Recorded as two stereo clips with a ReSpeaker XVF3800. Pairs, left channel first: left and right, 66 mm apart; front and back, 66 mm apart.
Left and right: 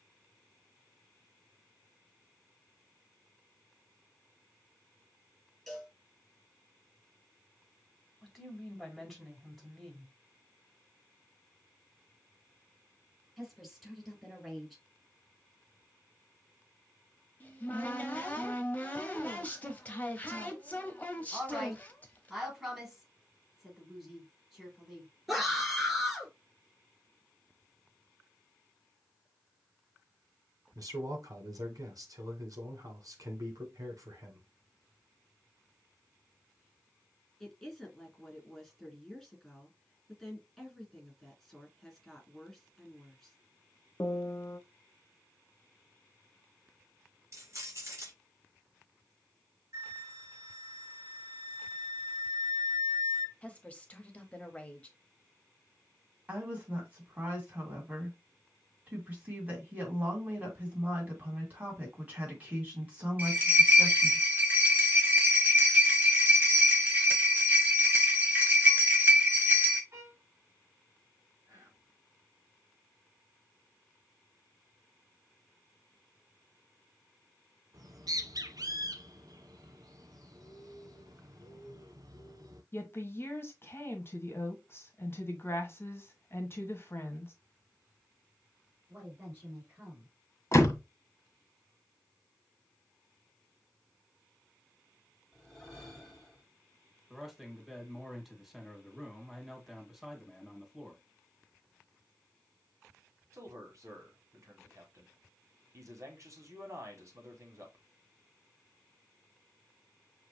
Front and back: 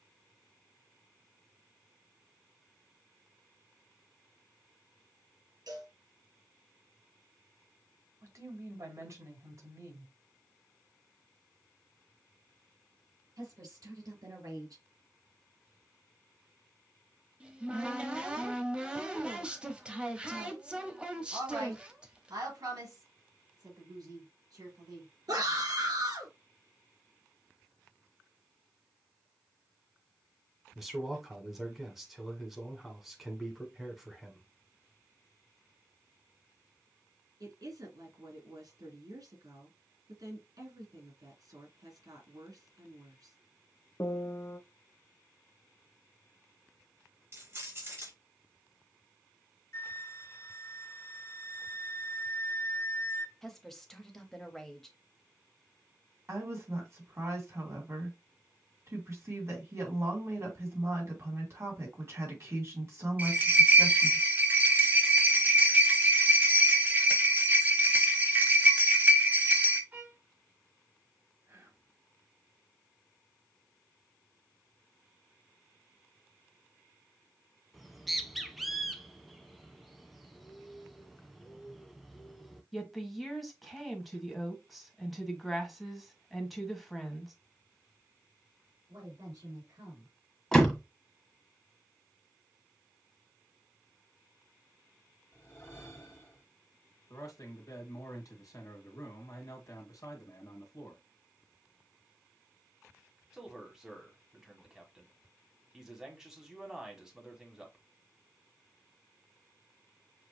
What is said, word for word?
What do you mean by mentioning him to me? Hesper started up in a rage. Mein Stift halten. Heizung und Stift. All right, I'll promise, said the bougie cheerfully. Mister Walcott is our guest till his own house can be prepared for him. It isn't like what it was thirty years ago, but then everything of that sort has got worse and worse. Hesper started up in a rage. I was not surprised, however, to perceive that he had long made up his mind upon a topic which had occasioned so much discussion. Yet the years came to the oaks, and to the grasses, and to the friends. What adventure may come? Thrusting the bed more into the center of the room, I knelt down beside the man on the floor. Silver, sir, returned the captain. He's as anxious as you and I to smother things up.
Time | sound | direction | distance
5.7 | a cowbell | straight behind | 3 m
8.2 | a woman speaking | straight behind | 2.5 m
13.4 | a woman speaking | straight behind | 4 m
17.4 | a cupboard door | 120° left | 1.0 m
21.3 | a woman speaking | 170° right | 4.5 m
25.3 | a scream | 175° right | 3.5 m
30.8 | a man speaking | 95° right | 1.7 m
37.4 | a woman speaking | straight behind | 3 m
44.0 | a piano | 45° left | 0.6 m
47.3 | keys jangling | 135° right | 3 m
49.7 | a flute | 50° right | 0.8 m
53.4 | a woman speaking | 75° left | 1.0 m
56.3 | a woman speaking | 150° right | 2.5 m
63.2 | a bell | 135° right | 1.3 m
69.9 | a violin | 130° right | 2.5 m
71.5 | whispering | 130° right | 3 m
77.7 | a bird | 90° right | 0.8 m
82.7 | a woman speaking | 90° left | 1.6 m
88.9 | a woman speaking | 155° right | 3.5 m
90.5 | a door slam | 75° left | 1.4 m
95.3 | a whoosh | 5° left | 1.9 m
97.1 | a man speaking | 5° right | 1.8 m
103.3 | a man speaking | 100° right | 1.8 m